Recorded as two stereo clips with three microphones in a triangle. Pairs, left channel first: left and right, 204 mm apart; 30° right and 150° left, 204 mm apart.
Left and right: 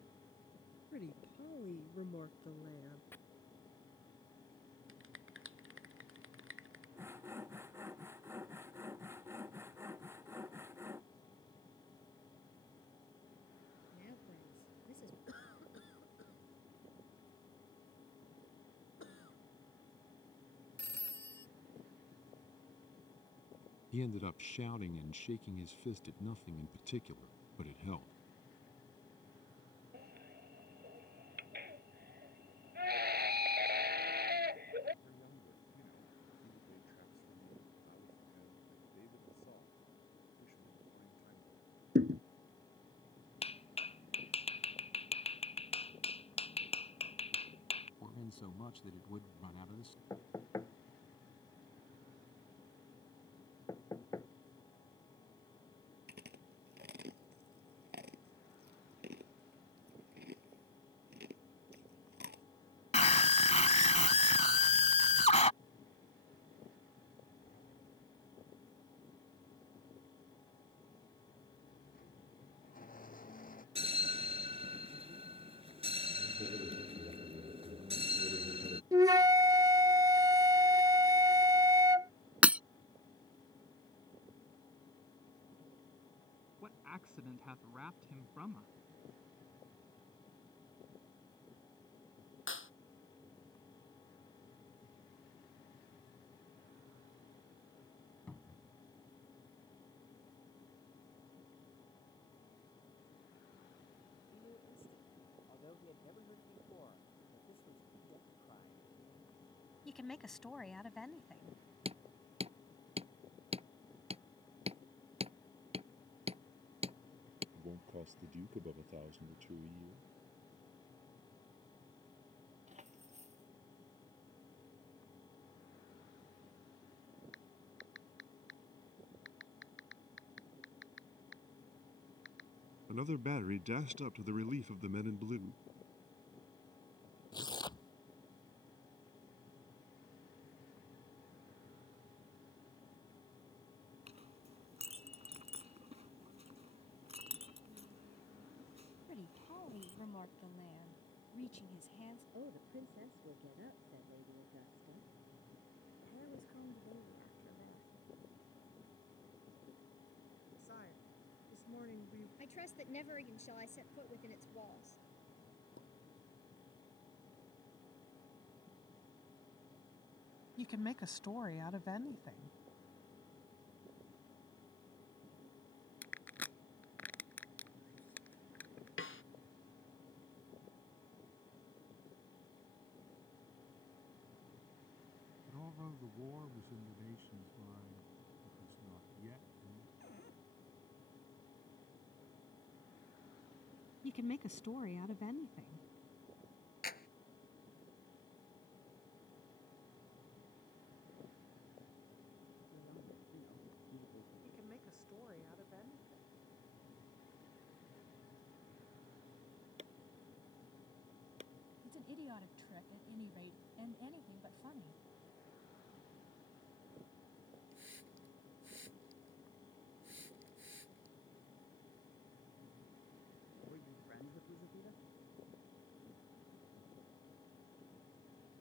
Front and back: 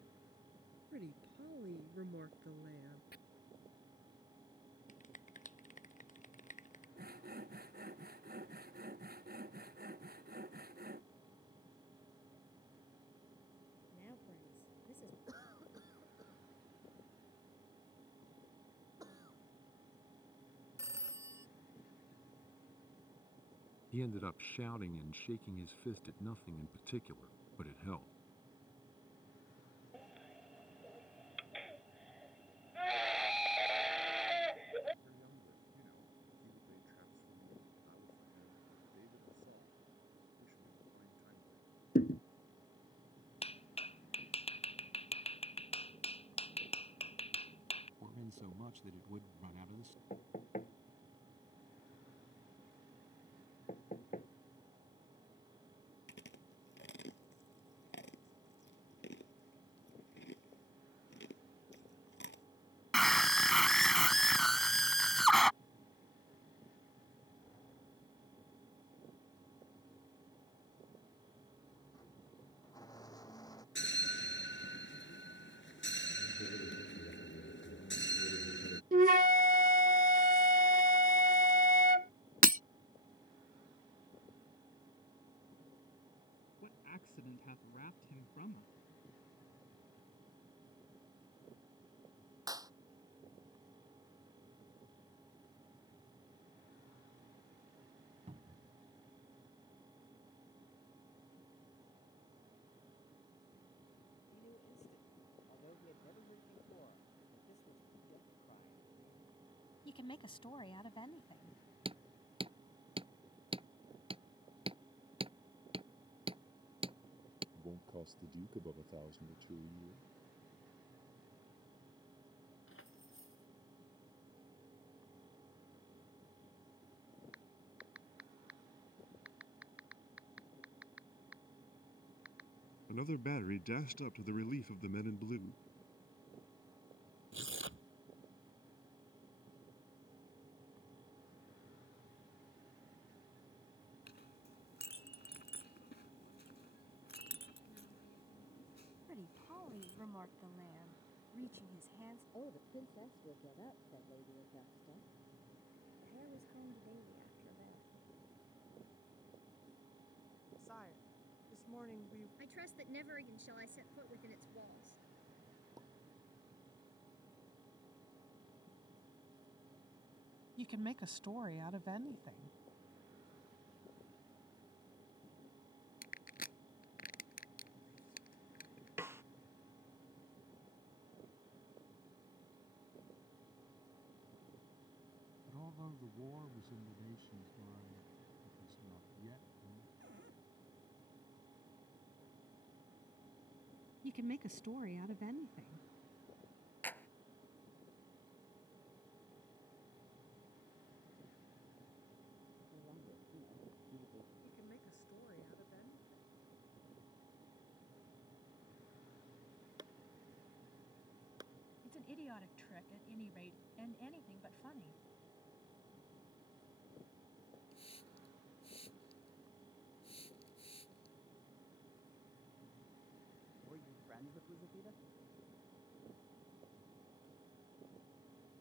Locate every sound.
0.9 s a woman speaking: 120° left; by 3.0 s 165° left
3.1 s chopping: 10° left
4.9 s a finger snap: 80° right
7.0 s sawing: 170° right
13.9 s a woman speaking: 50° left
15.3 s a cough: 75° left
20.8 s a phone ringing: 75° left
23.9 s a man speaking: 50° left
29.9 s a baby crying: 120° right
35.0 s a man speaking: 130° left
42.0 s a thud: 65° right
43.4 s a clap: 30° left
48.0 s a man speaking: 130° left
50.1 s knocking: 15° left
56.1 s chewing: 55° right
62.9 s a scream: 55° left
67.4 s a sliding door: 40° left
73.8 s a bell: 30° right
78.9 s a flute: 160° right
82.4 s breaking glass: 170° right
86.6 s a man speaking: 5° right
92.5 s a clap: 80° left
98.3 s a cupboard door: 170° left
104.3 s a man speaking: 25° left
109.8 s a woman speaking: 5° left
111.8 s hammering: 150° right
117.5 s a man speaking: 140° right
122.7 s keys jangling: 35° right
127.3 s typing on a keyboard: 65° left
132.9 s a man speaking: 50° right
137.3 s tearing paper: 160° left
144.1 s a clink: 40° right
149.1 s a woman speaking: 80° left
152.3 s a woman speaking: 100° right
156.0 s a woman speaking: 110° left
160.6 s a woman speaking: 60° left
162.4 s a woman speaking: 140° left
165.8 s a pop: 80° left
170.6 s a woman speaking: 130° left
176.0 s crushing: 10° left
179.0 s a snare drum: 70° left
185.5 s a man speaking: 160° right
190.0 s a cupboard door: 125° left
194.0 s a woman speaking: 130° left
196.8 s a clap: 50° left
202.7 s a man speaking: 90° left
204.4 s a woman speaking: 5° right
209.8 s chopping: 140° right
211.8 s a woman speaking: 105° right
217.7 s a hiss: 90° right
223.7 s a man speaking: 70° left